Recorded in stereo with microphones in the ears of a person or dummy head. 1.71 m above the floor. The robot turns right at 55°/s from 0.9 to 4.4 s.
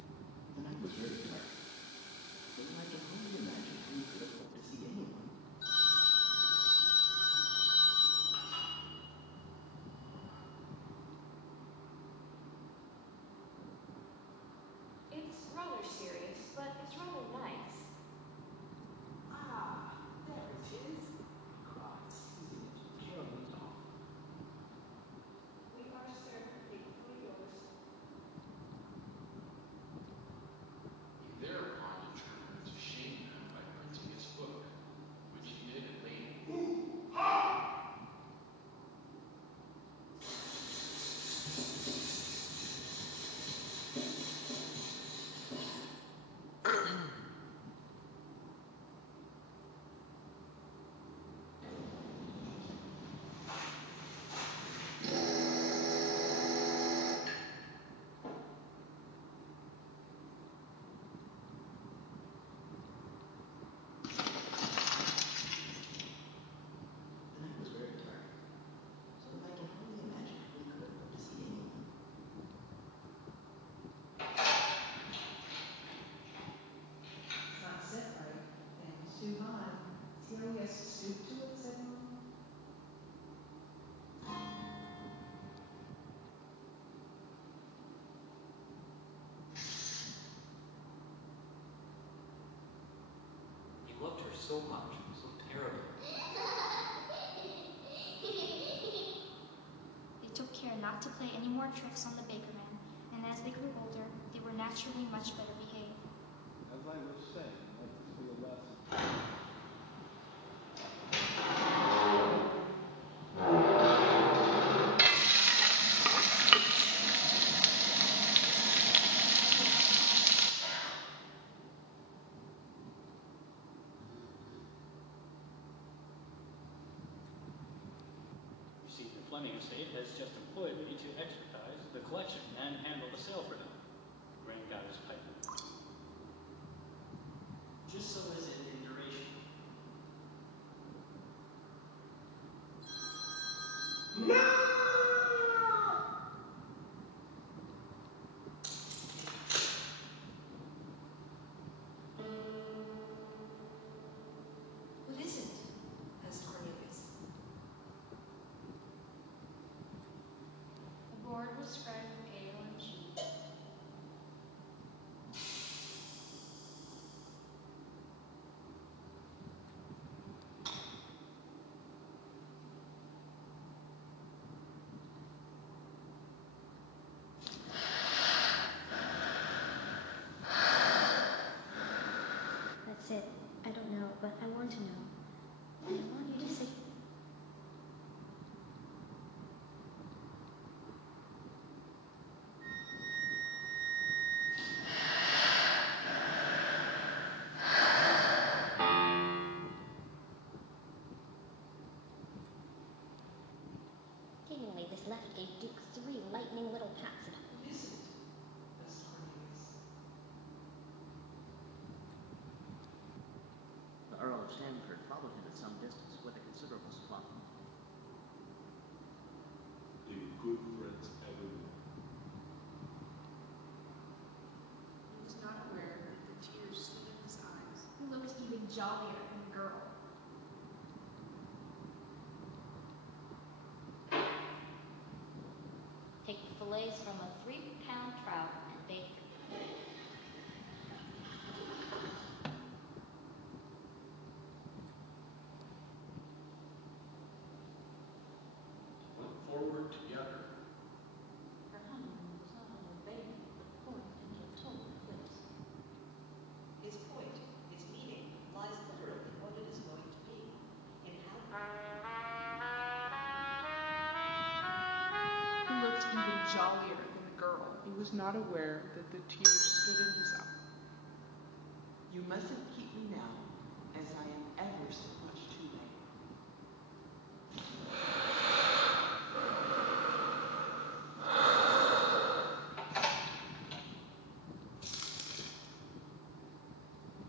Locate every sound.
0.6 s a man speaking: 10° right, 1.4 m; by 5.3 s straight behind, 1.4 m
5.6 s a phone ringing: 80° left, 3.5 m
8.3 s dishes clattering: 80° left, 4.5 m
15.1 s a woman speaking: 10° right (ahead or behind), 3 m
19.3 s a man speaking: 10° left (ahead or behind), 2.5 m
25.7 s a woman speaking: 30° left (ahead or behind), 3 m
31.2 s a man speaking: 55° right (ahead or behind), 2.5 m
36.5 s a shout: 10° right (ahead or behind), 2 m
40.2 s scissors: centre (ahead or behind), 5.5 m
46.6 s throat clearing: 60° left (ahead or behind), 0.7 m
51.6 s footsteps: 10° left (ahead or behind), 2.5 m; by 54.9 s 35° left (ahead or behind), 6 m
55.0 s a drill: 55° right (ahead or behind), 1.8 m
57.3 s tapping: 50° left (ahead or behind), 5 m
64.0 s crumpling: 70° left (ahead or behind), 1.0 m
67.3 s a man speaking: 35° left (ahead or behind), 5.5 m
74.2 s a door slam: 55° left (ahead or behind), 5.5 m
77.5 s a woman speaking: 35° left (ahead or behind), 3.5 m
84.2 s a guitar: 20° left (ahead or behind), 1.2 m
89.5 s writing: 45° left (ahead or behind), 1.4 m
93.9 s a man speaking: 30° left (ahead or behind), 2.5 m
96.0 s laughter: 20° right (ahead or behind), 4.5 m
100.2 s a woman speaking: 75° left (ahead or behind), 1.2 m
106.7 s a man speaking: 20° left (ahead or behind), 0.9 m
108.8 s a door slam: 70° left (ahead or behind), 5 m
115.0 s frying: 5° right (ahead or behind), 0.5 m
120.6 s whispering: 25° left (ahead or behind), 5.5 m
124.0 s a phone buzzing: 15° right (ahead or behind), 3.5 m
128.8 s a man speaking: 15° left (ahead or behind), 1.2 m
135.4 s dripping: 70° right (ahead or behind), 0.8 m
137.9 s a man speaking: 80° left, 5 m
142.8 s a phone ringing: 20° right (ahead or behind), 2 m
144.1 s a scream: 35° left (ahead or behind), 3 m
148.6 s tape being pulled: 20° right (ahead or behind), 2.5 m
152.2 s a piano: 40° right (ahead or behind), 1.2 m
155.1 s a woman speaking: 45° left (ahead or behind), 3 m
161.1 s a woman speaking: 5° left (ahead or behind), 4.5 m
163.2 s a cowbell: 15° left (ahead or behind), 1.6 m
165.3 s a hiss: 55° left (ahead or behind), 3 m
170.7 s breaking glass: 25° right (ahead or behind), 2 m
177.4 s breathing: 70° left (ahead or behind), 0.6 m
182.9 s a woman speaking: 45° left (ahead or behind), 0.8 m
185.8 s a whoosh: 25° left (ahead or behind), 0.8 m
192.6 s a flute: 60° right (ahead or behind), 3.5 m
194.5 s breathing: 60° left (ahead or behind), 5.5 m
198.8 s a piano: 10° right (ahead or behind), 3.5 m
204.5 s a woman speaking: 15° right (ahead or behind), 0.9 m
207.5 s a woman speaking: 55° left (ahead or behind), 3.5 m
214.1 s a man speaking: 60° right (ahead or behind), 0.6 m
220.1 s a man speaking: 30° left (ahead or behind), 4 m
225.1 s a woman speaking: 60° right (ahead or behind), 1.8 m
228.0 s a woman speaking: 60° right (ahead or behind), 1.1 m
234.1 s hammering: 75° left (ahead or behind), 4.5 m
236.2 s a woman speaking: 30° left (ahead or behind), 0.8 m
239.3 s a toilet flushing: 40° right (ahead or behind), 1.2 m
242.4 s a snare drum: 10° left (ahead or behind), 0.5 m
249.0 s a man speaking: 80° left, 4 m
251.7 s a woman speaking: 30° right (ahead or behind), 1.9 m
256.8 s a man speaking: 20° right (ahead or behind), 4 m
261.5 s a trumpet: 5° left (ahead or behind), 0.7 m
265.7 s a woman speaking: 80° left, 0.8 m
267.9 s a woman speaking: 5° right (ahead or behind), 0.6 m
269.4 s a bell: 50° right (ahead or behind), 2.5 m
272.1 s a woman speaking: 60° right (ahead or behind), 1.2 m
277.5 s breathing: 45° right (ahead or behind), 0.9 m
282.8 s a door slam: 15° left (ahead or behind), 1.1 m
284.8 s a crack: 20° left (ahead or behind), 0.8 m